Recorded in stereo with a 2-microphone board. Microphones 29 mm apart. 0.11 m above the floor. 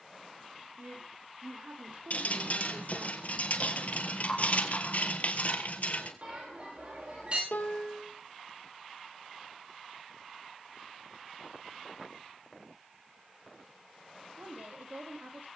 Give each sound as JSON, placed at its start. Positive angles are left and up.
{"t": 0.8, "sound": "a woman speaking", "side_deg": -80, "distance_m": 9.0}
{"t": 2.1, "sound": "dripping", "side_deg": 55, "distance_m": 2.5}
{"t": 6.2, "sound": "a bell", "side_deg": -35, "distance_m": 8.5}
{"t": 7.5, "sound": "a piano", "side_deg": 70, "distance_m": 2.5}
{"t": 14.4, "sound": "a woman speaking", "side_deg": -70, "distance_m": 5.0}